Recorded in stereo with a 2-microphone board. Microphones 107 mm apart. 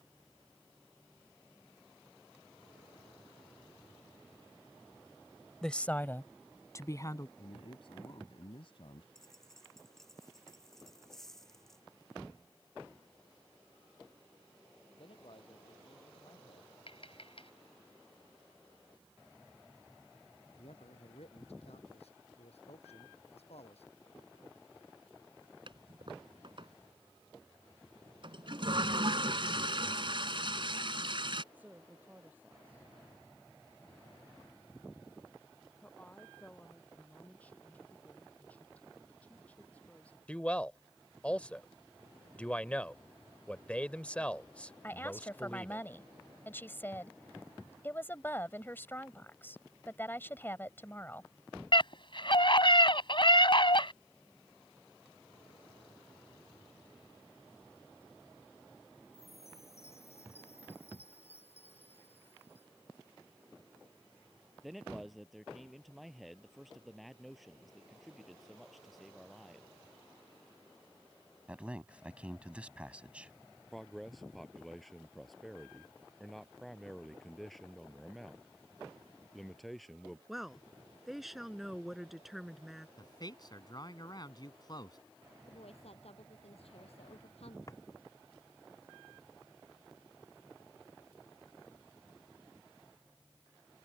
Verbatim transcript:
This cider to be handled. Do well. Also, do I know what they themselves I asked her for my money, and she said it was above in her strongbox, but that I should have it tomorrow. Then it was that there came into my head the first of the mad notions that contributed so much to save our lives. At length, I came to this passage. Progress, population, prosperity are not primarily conditioned on their amount. Limitation will... Well, they shall know what a determined man... The fates are drawing around you close. The voice that doubled within his chest that overcome them.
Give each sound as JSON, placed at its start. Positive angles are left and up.
{"t": 5.6, "sound": "a woman speaking", "side_deg": 5}
{"t": 7.4, "sound": "a man speaking", "side_deg": 60}
{"t": 9.2, "sound": "a dropped coin", "side_deg": 5}
{"t": 15.0, "sound": "a man speaking", "side_deg": 60}
{"t": 16.9, "sound": "tapping", "side_deg": 60}
{"t": 20.6, "sound": "a man speaking", "side_deg": 80}
{"t": 25.7, "sound": "a toilet flushing", "side_deg": -50}
{"t": 31.5, "sound": "a woman speaking", "side_deg": -15}
{"t": 35.8, "sound": "a woman speaking", "side_deg": 15}
{"t": 40.3, "sound": "a man speaking", "side_deg": 10}
{"t": 44.8, "sound": "a woman speaking", "side_deg": 20}
{"t": 51.7, "sound": "a scream", "side_deg": 55}
{"t": 59.1, "sound": "a chime", "side_deg": 85}
{"t": 64.6, "sound": "a man speaking", "side_deg": 0}
{"t": 71.5, "sound": "a man speaking", "side_deg": -10}
{"t": 73.7, "sound": "a man speaking", "side_deg": 0}
{"t": 80.3, "sound": "a woman speaking", "side_deg": 0}
{"t": 83.0, "sound": "a man speaking", "side_deg": 45}
{"t": 85.5, "sound": "a woman speaking", "side_deg": 75}
{"t": 87.7, "sound": "a drawer", "side_deg": 30}